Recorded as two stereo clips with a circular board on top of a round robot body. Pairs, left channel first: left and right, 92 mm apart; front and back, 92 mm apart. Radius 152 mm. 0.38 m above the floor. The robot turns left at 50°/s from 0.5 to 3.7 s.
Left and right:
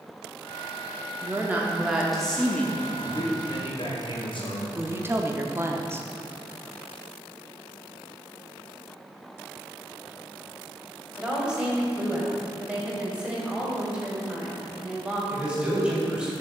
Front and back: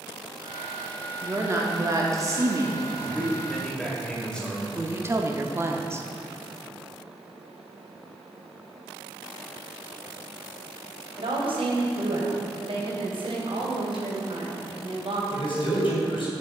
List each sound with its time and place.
1.2 s a woman speaking: 135° right, 1.0 m; by 2.7 s 150° left, 1.0 m
2.8 s a man speaking: 125° left, 2.5 m; by 4.7 s 80° left, 2.5 m
4.8 s a woman speaking: 135° right, 1.0 m
11.2 s a woman speaking: 170° right, 2.5 m
15.3 s a man speaking: 10° right, 3 m